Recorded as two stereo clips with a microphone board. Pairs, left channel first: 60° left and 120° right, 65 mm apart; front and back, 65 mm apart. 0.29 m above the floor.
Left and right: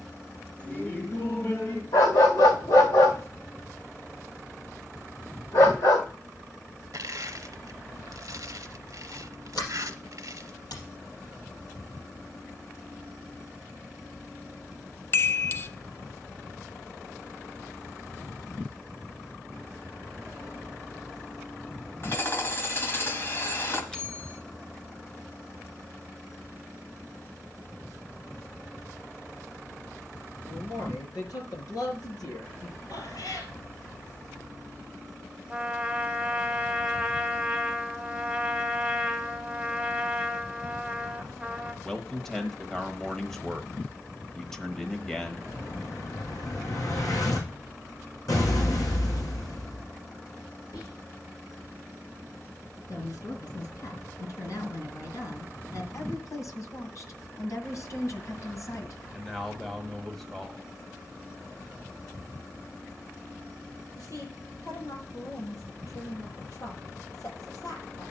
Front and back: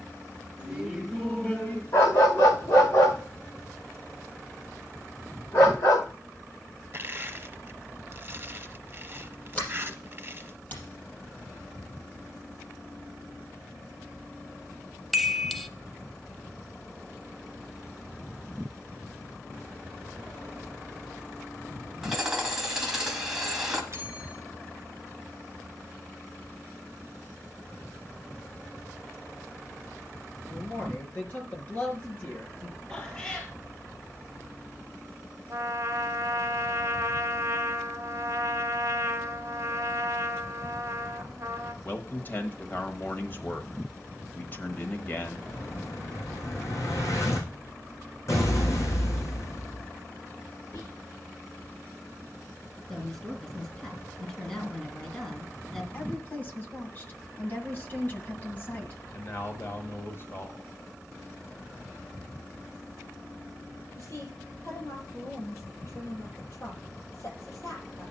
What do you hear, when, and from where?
0.6 s laughter: 115° left, 2 m; by 1.8 s 45° left, 2 m
1.9 s a dog barking: 45° left, 8 m
6.9 s crushing: 130° right, 0.8 m
9.6 s a sliding door: 60° left, 5 m
15.1 s a chime: 90° left, 0.5 m
22.0 s hammering: 100° left, 1.6 m
23.9 s a bell: 135° left, 1.7 m
30.5 s a man speaking: 60° left, 3.5 m
32.9 s a cat meowing: 75° left, 1.8 m
35.5 s a trumpet: 165° left, 1.1 m
41.8 s a man speaking: 20° right, 1.1 m
45.5 s an explosion: 40° left, 3 m
50.7 s whispering: 60° left, 4.5 m
52.9 s a woman speaking: 85° left, 3.5 m
55.9 s a woman speaking: 55° left, 2 m
59.1 s a man speaking: 25° right, 1.8 m
64.0 s a woman speaking: 40° left, 7 m